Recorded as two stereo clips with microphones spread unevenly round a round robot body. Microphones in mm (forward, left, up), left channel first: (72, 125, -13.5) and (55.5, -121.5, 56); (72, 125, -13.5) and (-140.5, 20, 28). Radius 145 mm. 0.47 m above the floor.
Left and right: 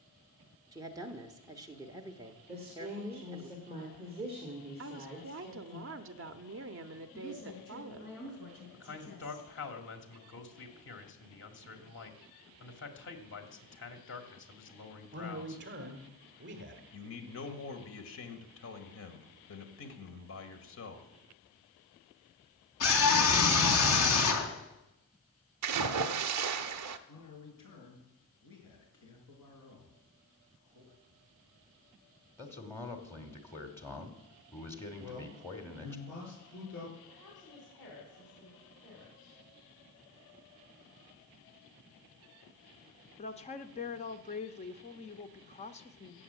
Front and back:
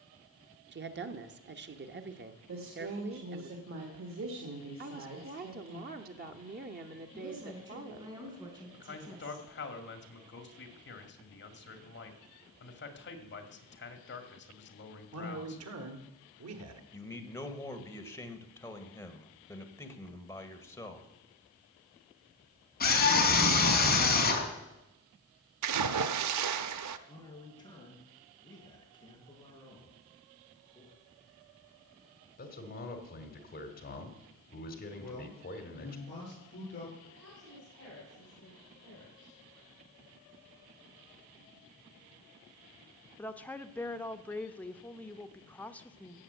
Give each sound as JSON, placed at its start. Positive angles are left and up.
{"t": 0.7, "sound": "a woman speaking", "azimuth_deg": 175, "distance_m": 1.0}
{"t": 2.5, "sound": "a woman speaking", "azimuth_deg": -170, "distance_m": 1.9}
{"t": 4.8, "sound": "a woman speaking", "azimuth_deg": -115, "distance_m": 0.8}
{"t": 7.1, "sound": "a woman speaking", "azimuth_deg": 135, "distance_m": 5.5}
{"t": 8.7, "sound": "a man speaking", "azimuth_deg": 60, "distance_m": 2.0}
{"t": 15.1, "sound": "a man speaking", "azimuth_deg": -145, "distance_m": 1.6}
{"t": 16.9, "sound": "a man speaking", "azimuth_deg": 100, "distance_m": 2.0}
{"t": 22.8, "sound": "a scream", "azimuth_deg": 75, "distance_m": 4.0}
{"t": 25.6, "sound": "a splash", "azimuth_deg": -130, "distance_m": 0.7}
{"t": 27.1, "sound": "a man speaking", "azimuth_deg": 100, "distance_m": 5.5}
{"t": 32.4, "sound": "a man speaking", "azimuth_deg": 25, "distance_m": 1.6}
{"t": 35.0, "sound": "a man speaking", "azimuth_deg": 70, "distance_m": 8.0}
{"t": 37.1, "sound": "a woman speaking", "azimuth_deg": 55, "distance_m": 3.5}
{"t": 43.2, "sound": "a woman speaking", "azimuth_deg": 95, "distance_m": 0.9}